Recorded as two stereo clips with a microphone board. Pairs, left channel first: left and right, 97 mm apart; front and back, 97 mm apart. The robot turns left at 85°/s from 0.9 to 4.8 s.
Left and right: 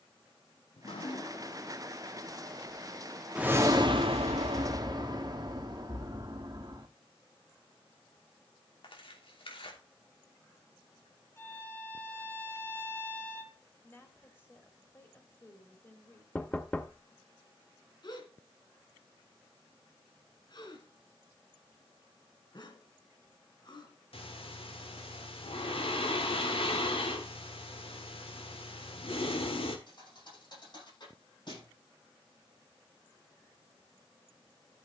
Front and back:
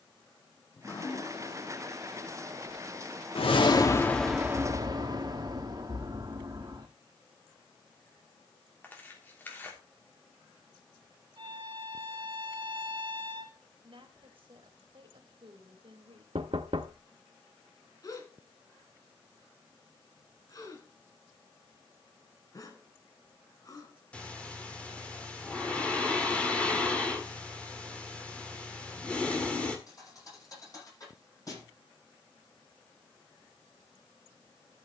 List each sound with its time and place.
0.8 s dripping: 65° left, 0.9 m; by 3.2 s 135° right, 0.9 m
3.4 s a whoosh: 10° right, 1.7 m; by 6.9 s 135° right, 1.7 m
8.8 s tearing paper: 70° left, 3 m
11.4 s a violin: 155° left, 2.5 m
13.8 s a woman speaking: 155° left, 3 m
16.4 s knocking: 165° left, 1.4 m
18.0 s a gasp: 50° left, 3 m
24.1 s breathing: 75° left, 2.5 m
29.9 s a thud: 50° left, 10 m